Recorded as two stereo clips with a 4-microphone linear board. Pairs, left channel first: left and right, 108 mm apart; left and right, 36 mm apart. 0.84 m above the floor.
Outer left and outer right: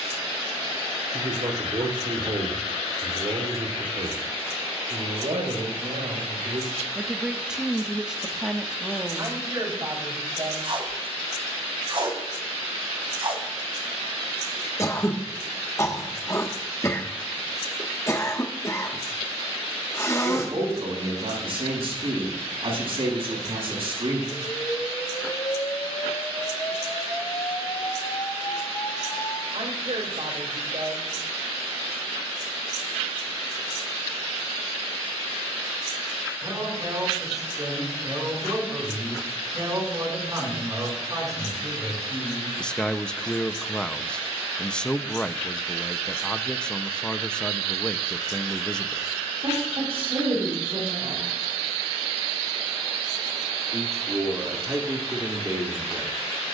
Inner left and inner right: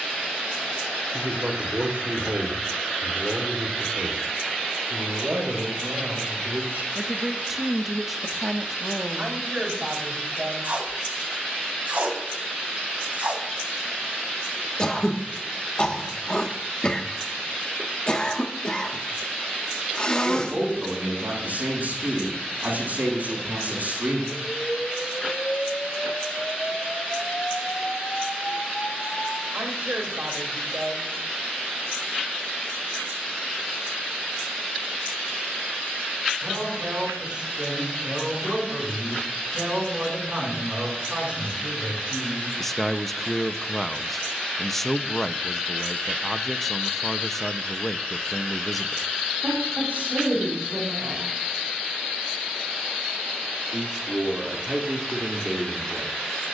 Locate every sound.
1.1 s a man speaking: 60° right (ahead or behind), 3 m
4.9 s a man speaking: 80° right, 4.5 m
7.0 s a woman speaking: 5° right (ahead or behind), 1.4 m
9.2 s a woman speaking: 40° right (ahead or behind), 4.5 m
10.6 s tape being pulled: 50° right (ahead or behind), 2.5 m
14.8 s throat clearing: 25° left (ahead or behind), 1.5 m
20.2 s a man speaking: 60° right (ahead or behind), 8 m
24.3 s an explosion: 70° left (ahead or behind), 3 m
29.5 s a woman speaking: 65° right (ahead or behind), 3 m
36.4 s a man speaking: 30° right (ahead or behind), 7 m
42.6 s a man speaking: 10° left (ahead or behind), 0.7 m
49.4 s a woman speaking: 55° right (ahead or behind), 8.5 m
53.7 s a man speaking: 25° right (ahead or behind), 2.5 m